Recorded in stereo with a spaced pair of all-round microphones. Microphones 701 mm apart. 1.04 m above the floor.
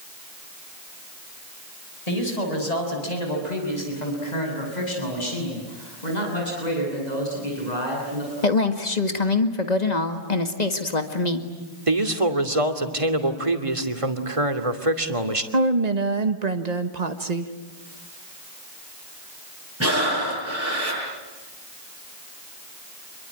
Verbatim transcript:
The useful results obtainable previously from the current or frictional machine were not much greater than those to be derived from the... At length she was coming, for good and all, and a space was left for me. The useful results obtainable previously from the current of our frictional machine... Our Minna and Brenda and Potsy.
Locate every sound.
2.1 s a man speaking: 55° left (ahead or behind), 6 m; by 8.3 s 70° left (ahead or behind), 10 m
8.4 s a woman speaking: 70° left (ahead or behind), 2.0 m
11.9 s a man speaking: 50° right (ahead or behind), 2.5 m
15.5 s a woman speaking: 70° right (ahead or behind), 1.6 m
19.8 s breathing: 20° right (ahead or behind), 9 m